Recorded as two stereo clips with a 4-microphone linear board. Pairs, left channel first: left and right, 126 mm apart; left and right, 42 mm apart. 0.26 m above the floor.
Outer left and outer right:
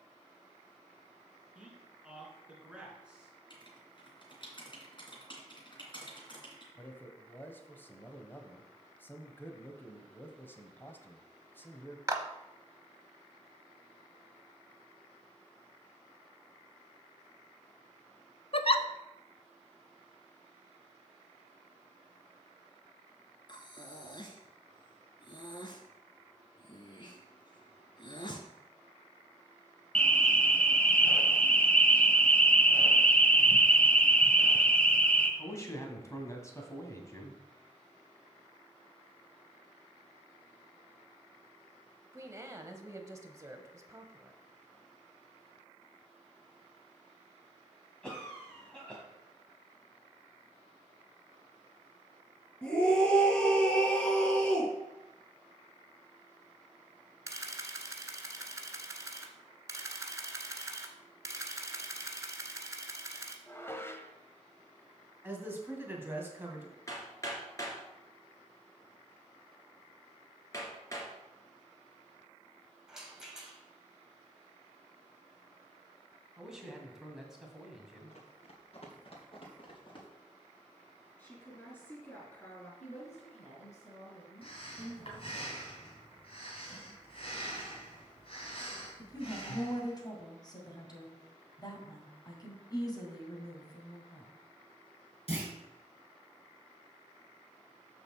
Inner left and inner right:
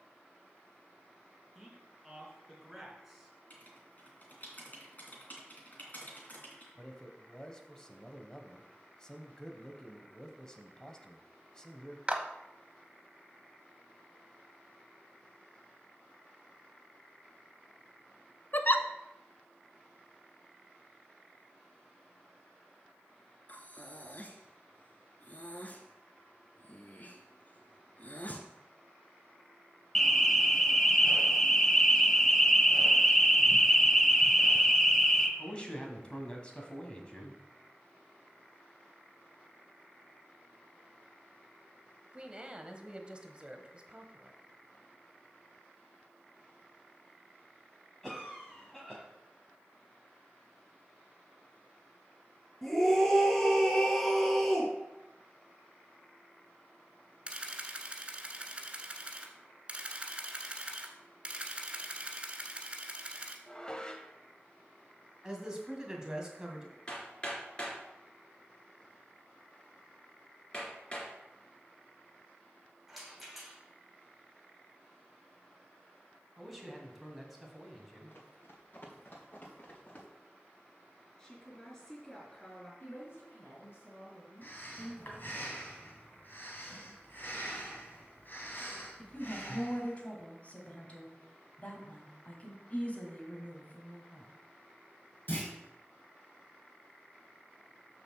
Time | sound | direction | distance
1.6 | a man speaking | 10° right (ahead or behind) | 2.5 m
3.5 | writing | 40° left (ahead or behind) | 2.5 m
6.8 | a man speaking | 20° left (ahead or behind) | 1.0 m
12.1 | a clap | 25° right (ahead or behind) | 0.9 m
18.5 | a giggle | 55° left (ahead or behind) | 0.6 m
23.5 | breathing | 40° left (ahead or behind) | 1.1 m
29.9 | an alarm | 10° left (ahead or behind) | 0.9 m
35.4 | a man speaking | 25° left (ahead or behind) | 1.7 m
42.1 | a woman speaking | 25° right (ahead or behind) | 1.0 m
48.0 | a cough | 10° left (ahead or behind) | 1.7 m
52.6 | a scream | 10° left (ahead or behind) | 3 m
57.3 | a camera shutter | 25° right (ahead or behind) | 1.2 m
63.5 | dishes clattering | 20° left (ahead or behind) | 0.7 m
65.2 | a man speaking | 15° right (ahead or behind) | 1.9 m
66.9 | hammering | 25° left (ahead or behind) | 3 m
72.9 | a rattle | 5° right (ahead or behind) | 1.8 m
76.4 | a man speaking | 5° right (ahead or behind) | 2 m
78.1 | running footsteps | 60° left (ahead or behind) | 3 m
81.2 | a woman speaking | 15° left (ahead or behind) | 3.5 m
82.8 | a woman speaking | 65° left (ahead or behind) | 3.5 m
84.4 | breathing | 50° left (ahead or behind) | 2.5 m
89.0 | a woman speaking | 35° left (ahead or behind) | 2.0 m
95.3 | a clunk | 50° left (ahead or behind) | 4 m